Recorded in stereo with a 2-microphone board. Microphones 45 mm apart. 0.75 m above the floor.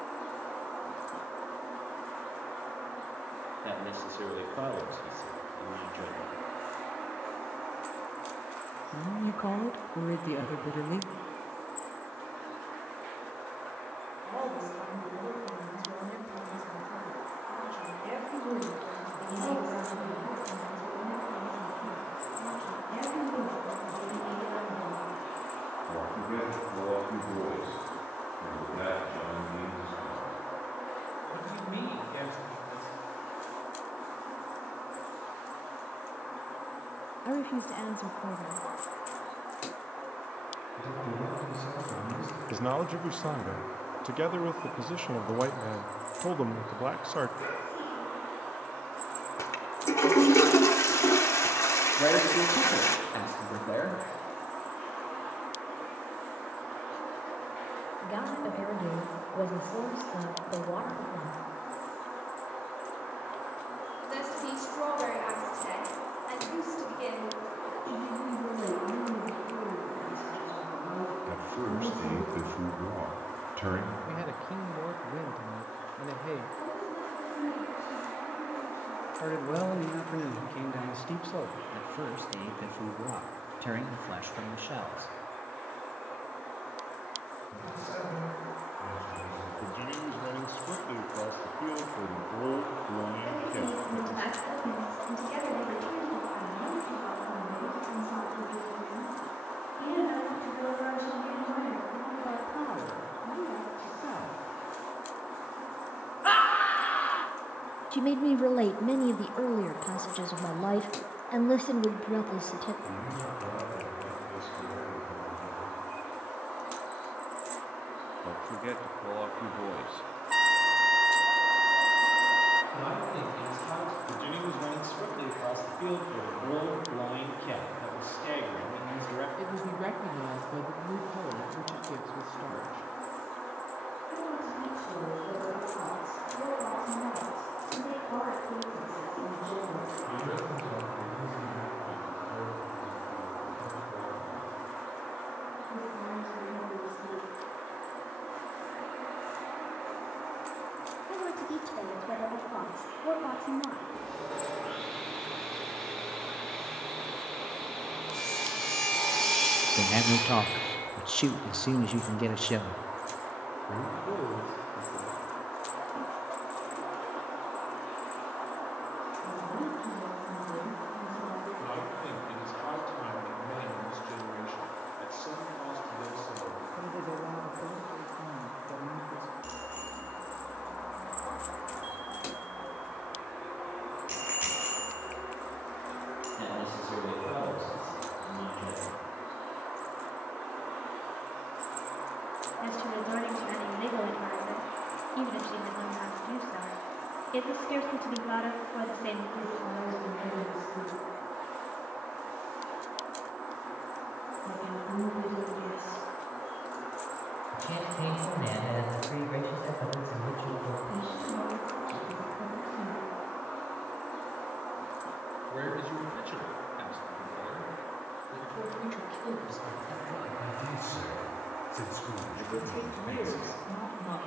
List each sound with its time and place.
3.6 s a man speaking: 55° right (ahead or behind), 1.4 m
8.9 s a woman speaking: 50° left (ahead or behind), 0.6 m
14.2 s a woman speaking: 25° right (ahead or behind), 3.5 m
19.3 s a woman speaking: 15° left (ahead or behind), 7 m
25.9 s a man speaking: 35° left (ahead or behind), 8 m
31.3 s a man speaking: 80° left, 3.5 m
37.2 s a woman speaking: 40° left (ahead or behind), 0.7 m
40.8 s a man speaking: 25° left (ahead or behind), 4 m
42.5 s a man speaking: 25° right (ahead or behind), 0.5 m
47.4 s a child speaking: 40° left (ahead or behind), 7 m
49.4 s a toilet flushing: 85° left, 0.9 m
52.0 s a man speaking: 60° left (ahead or behind), 1.5 m
58.0 s a woman speaking: 30° left (ahead or behind), 2 m
64.1 s a woman speaking: 5° left (ahead or behind), 4 m
67.8 s a woman speaking: 45° left (ahead or behind), 7.5 m
71.3 s a man speaking: 50° right (ahead or behind), 1.4 m
74.1 s a man speaking: 20° right (ahead or behind), 0.5 m
76.6 s a woman speaking: 70° left (ahead or behind), 5 m
79.2 s a man speaking: 25° left (ahead or behind), 0.9 m
81.7 s a man speaking: 45° right (ahead or behind), 0.9 m
87.5 s a man speaking: 80° left, 3.5 m
89.6 s a man speaking: 45° left (ahead or behind), 0.9 m
93.2 s a woman speaking: 15° left (ahead or behind), 4.5 m
96.3 s a woman speaking: 50° left (ahead or behind), 8 m
101.9 s a woman speaking: 35° left (ahead or behind), 1.6 m
106.2 s a scream: 35° left (ahead or behind), 1.0 m
107.9 s a woman speaking: 30° left (ahead or behind), 0.7 m
112.8 s a man speaking: 10° left (ahead or behind), 5.5 m
118.2 s a man speaking: 25° right (ahead or behind), 0.7 m
120.3 s a trumpet: 10° right (ahead or behind), 0.5 m
122.7 s a man speaking: 5° left (ahead or behind), 8.5 m
124.1 s a man speaking: 40° left (ahead or behind), 2 m
129.4 s a woman speaking: 15° right (ahead or behind), 1.1 m
134.1 s a woman speaking: 20° left (ahead or behind), 5.5 m
140.1 s a man speaking: 25° right (ahead or behind), 8 m
145.7 s a woman speaking: 30° right (ahead or behind), 6 m
151.1 s a woman speaking: 20° left (ahead or behind), 1.5 m
153.9 s sawing: 10° left (ahead or behind), 2 m
159.8 s a man speaking: 15° left (ahead or behind), 0.6 m
163.7 s a man speaking: 70° left (ahead or behind), 1.6 m
169.2 s a woman speaking: 25° right (ahead or behind), 8.5 m
171.6 s a man speaking: 25° left (ahead or behind), 2.5 m
176.8 s a man speaking: 45° right (ahead or behind), 1.5 m
179.4 s a bicycle bell: 30° right (ahead or behind), 3.5 m
186.4 s a man speaking: 35° left (ahead or behind), 8 m
192.6 s a woman speaking: 30° left (ahead or behind), 1.7 m
199.3 s a woman speaking: 5° left (ahead or behind), 4 m
204.4 s a woman speaking: 50° left (ahead or behind), 4.5 m
207.5 s a man speaking: 50° left (ahead or behind), 2.5 m
210.8 s a woman speaking: 15° right (ahead or behind), 3.5 m
215.5 s a man speaking: 30° right (ahead or behind), 2 m
218.3 s a man speaking: 10° left (ahead or behind), 2.5 m
220.4 s a man speaking: 65° left (ahead or behind), 2.5 m
222.4 s a woman speaking: 50° left (ahead or behind), 1.9 m